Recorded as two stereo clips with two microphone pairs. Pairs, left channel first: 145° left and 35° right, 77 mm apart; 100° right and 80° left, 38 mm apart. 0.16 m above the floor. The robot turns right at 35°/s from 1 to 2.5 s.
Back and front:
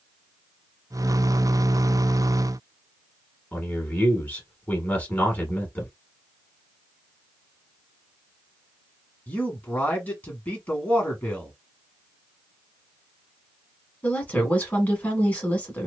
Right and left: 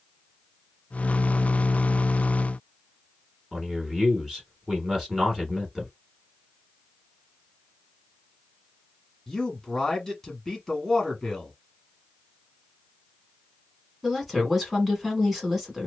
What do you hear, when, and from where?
3.5 s a man speaking: 135° left, 1.1 m
9.3 s a man speaking: 170° right, 1.2 m
14.0 s a woman speaking: 165° left, 1.0 m